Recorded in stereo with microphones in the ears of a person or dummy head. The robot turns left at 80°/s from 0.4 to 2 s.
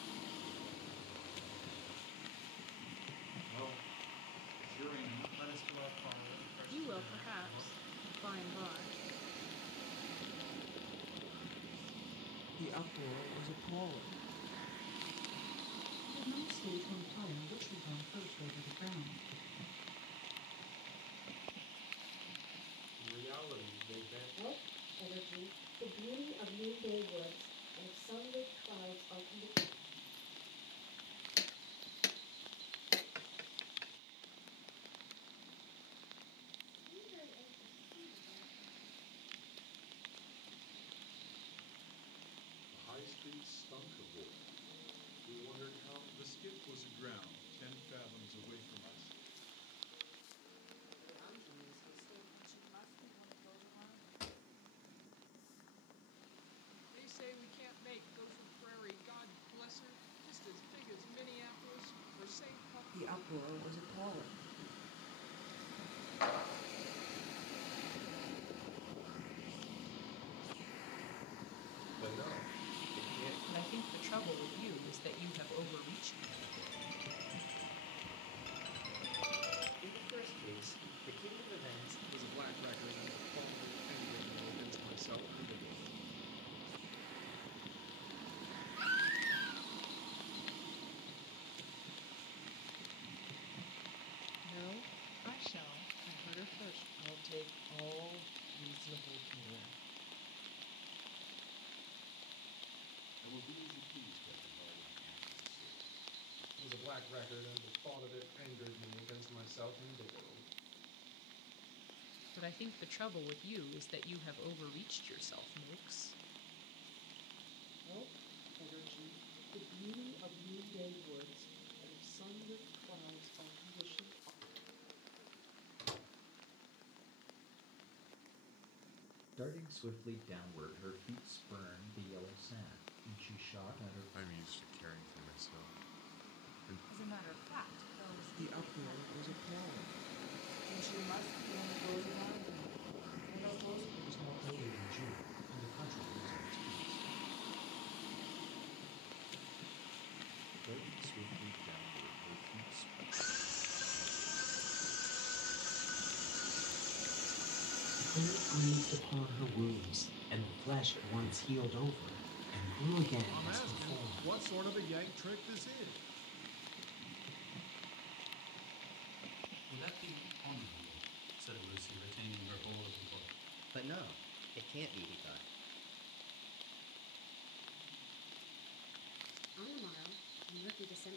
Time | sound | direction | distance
3.5 | a man speaking | 45° left (ahead or behind) | 3.5 m
5.4 | a man speaking | 80° left | 2.5 m
6.7 | a woman speaking | 5° right (ahead or behind) | 0.7 m
12.6 | a woman speaking | 40° left (ahead or behind) | 0.8 m
16.1 | a woman speaking | 45° left (ahead or behind) | 5 m
23.0 | a man speaking | 10° right (ahead or behind) | 4 m
24.4 | a woman speaking | 10° right (ahead or behind) | 3.5 m
29.6 | chopping | 20° left (ahead or behind) | 0.6 m
33.1 | tapping | 15° right (ahead or behind) | 0.7 m
36.9 | a woman speaking | 30° left (ahead or behind) | 2.0 m
42.7 | a man speaking | 15° left (ahead or behind) | 3 m
46.1 | a man speaking | 50° left (ahead or behind) | 1.6 m
51.0 | a woman speaking | 50° left (ahead or behind) | 4 m
52.3 | a woman speaking | 70° left (ahead or behind) | 2.0 m
54.2 | a pop | 45° left (ahead or behind) | 0.9 m
56.9 | a woman speaking | 60° left (ahead or behind) | 0.9 m
62.9 | a woman speaking | 45° right (ahead or behind) | 1.0 m
66.2 | a clap | 50° left (ahead or behind) | 1.3 m
72.0 | a man speaking | 40° left (ahead or behind) | 3.5 m
73.5 | a woman speaking | 75° left (ahead or behind) | 1.1 m
76.2 | a ringtone | 35° left (ahead or behind) | 6 m
79.8 | a man speaking | 15° left (ahead or behind) | 2.5 m
82.1 | a man speaking | 55° right (ahead or behind) | 1.1 m
88.8 | a baby crying | 15° right (ahead or behind) | 3 m
94.4 | a woman speaking | 25° left (ahead or behind) | 1.0 m
97.0 | a woman speaking | 20° left (ahead or behind) | 1.2 m
103.2 | a man speaking | 60° left (ahead or behind) | 2 m
106.6 | a man speaking | 10° left (ahead or behind) | 5 m
112.4 | a woman speaking | 60° left (ahead or behind) | 0.5 m
117.8 | a woman speaking | 35° right (ahead or behind) | 1.5 m
124.4 | a microwave | 40° right (ahead or behind) | 1.7 m
129.4 | a man speaking | 10° right (ahead or behind) | 1.3 m
134.1 | a man speaking | 65° left (ahead or behind) | 0.5 m
136.9 | a woman speaking | 80° left | 1.2 m
138.4 | a woman speaking | 45° right (ahead or behind) | 0.9 m
140.7 | a woman speaking | 50° left (ahead or behind) | 2.5 m
143.9 | a man speaking | 45° left (ahead or behind) | 5 m
150.7 | a man speaking | 40° right (ahead or behind) | 0.8 m
153.1 | a scream | 65° left (ahead or behind) | 2.5 m
158.0 | a woman speaking | 25° left (ahead or behind) | 6 m
163.3 | a man speaking | 75° right (ahead or behind) | 0.8 m
169.7 | a man speaking | 70° right (ahead or behind) | 1.9 m
173.7 | a man speaking | 40° right (ahead or behind) | 0.8 m
179.6 | a woman speaking | 50° left (ahead or behind) | 1.2 m